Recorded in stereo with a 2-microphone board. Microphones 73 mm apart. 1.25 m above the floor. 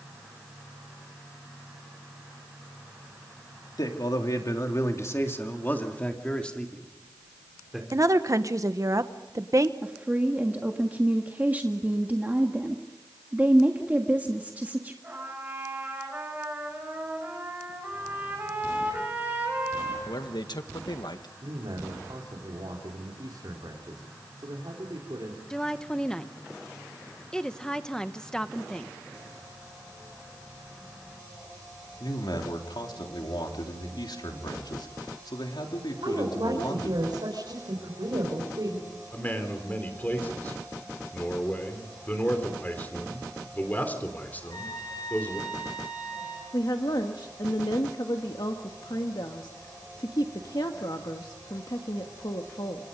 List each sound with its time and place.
3.8 s a man speaking: 65° left (ahead or behind), 2.5 m; by 7.8 s 5° right (ahead or behind), 3.5 m
7.9 s a woman speaking: 50° right (ahead or behind), 1.1 m
9.8 s a woman speaking: 25° right (ahead or behind), 1.6 m
15.0 s a trumpet: 25° right (ahead or behind), 7.5 m
20.1 s a man speaking: 75° left (ahead or behind), 1.4 m
21.4 s a man speaking: 90° right, 3 m
25.5 s a woman speaking: 10° left (ahead or behind), 1.1 m
32.0 s a man speaking: 80° left, 3.5 m
36.0 s a woman speaking: 85° right, 5 m
39.1 s a man speaking: 25° left (ahead or behind), 3.5 m
44.4 s a trumpet: 70° left (ahead or behind), 7.5 m
46.5 s a woman speaking: 75° left (ahead or behind), 1.4 m